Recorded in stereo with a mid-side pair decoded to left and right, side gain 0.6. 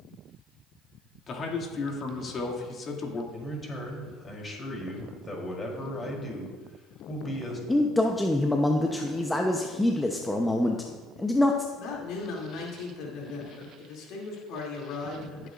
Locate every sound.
1.3 s a man speaking: 40° left, 2.5 m
3.3 s a man speaking: 25° left, 3.5 m
7.7 s a man speaking: 10° left, 0.9 m
11.8 s a man speaking: 65° left, 3 m